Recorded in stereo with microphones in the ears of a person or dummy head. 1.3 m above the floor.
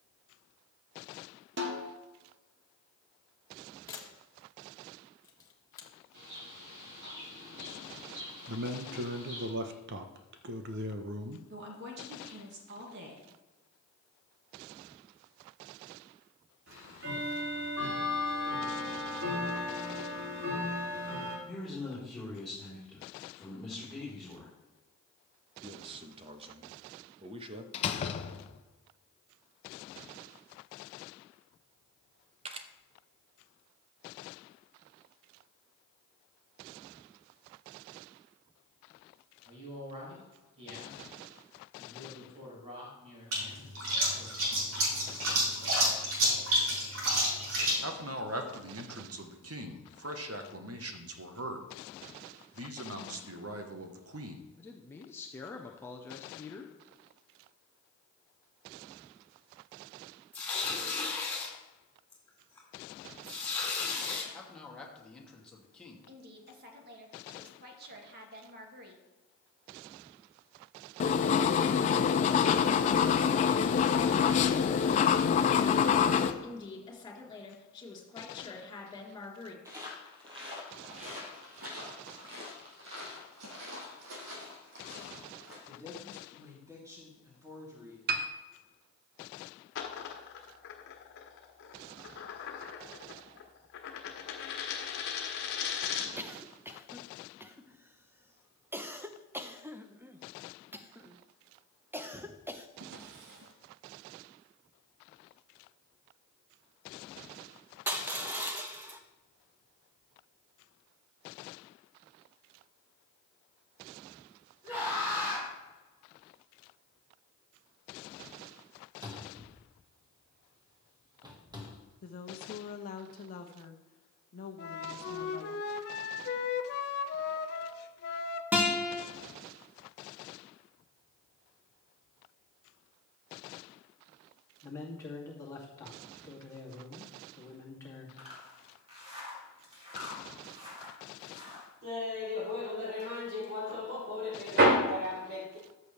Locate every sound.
1.6 s a snare drum: 50° right (ahead or behind), 1.1 m
3.9 s a camera shutter: 15° left (ahead or behind), 1.5 m
6.1 s a bird: 55° right (ahead or behind), 4 m
8.5 s a man speaking: 55° right (ahead or behind), 0.8 m
11.5 s a woman speaking: 65° right (ahead or behind), 1.7 m
16.7 s ticking: 60° right (ahead or behind), 3 m
21.5 s a man speaking: centre (ahead or behind), 4 m
25.6 s a man speaking: 35° right (ahead or behind), 1.0 m
27.7 s a door slam: 35° left (ahead or behind), 0.8 m
32.5 s a camera shutter: 35° right (ahead or behind), 0.7 m
39.5 s a man speaking: 30° right (ahead or behind), 5.5 m
43.3 s a splash: 75° right (ahead or behind), 5 m
47.8 s a man speaking: 70° right (ahead or behind), 1.1 m
54.6 s a man speaking: 10° left (ahead or behind), 0.7 m
60.3 s tearing paper: 10° left (ahead or behind), 4 m
64.3 s a man speaking: centre (ahead or behind), 2 m
66.1 s a woman speaking: 60° right (ahead or behind), 1.9 m
71.0 s writing: 35° left (ahead or behind), 0.7 m
76.4 s a woman speaking: 20° left (ahead or behind), 3.5 m
79.7 s footsteps: 10° right (ahead or behind), 2.5 m; by 85.6 s 75° right (ahead or behind), 4.5 m
85.7 s a woman speaking: 10° right (ahead or behind), 3 m
88.1 s a piano: 50° right (ahead or behind), 0.7 m
89.8 s a dropped coin: 65° left (ahead or behind), 1.4 m
96.2 s a cough: 5° right (ahead or behind), 0.7 m
102.8 s a drawer: 55° right (ahead or behind), 1.0 m
107.9 s crushing: 15° right (ahead or behind), 0.6 m
114.6 s a scream: 15° right (ahead or behind), 5 m
119.0 s a cupboard door: 15° right (ahead or behind), 1.5 m
122.0 s a woman speaking: 50° left (ahead or behind), 1.0 m
124.6 s a flute: 55° left (ahead or behind), 0.9 m
128.5 s a guitar: 5° right (ahead or behind), 2 m
134.6 s a man speaking: 20° left (ahead or behind), 2.5 m
138.2 s a zipper: 25° right (ahead or behind), 2.5 m
141.8 s laughter: 45° right (ahead or behind), 3 m
144.6 s hammering: 45° right (ahead or behind), 1.3 m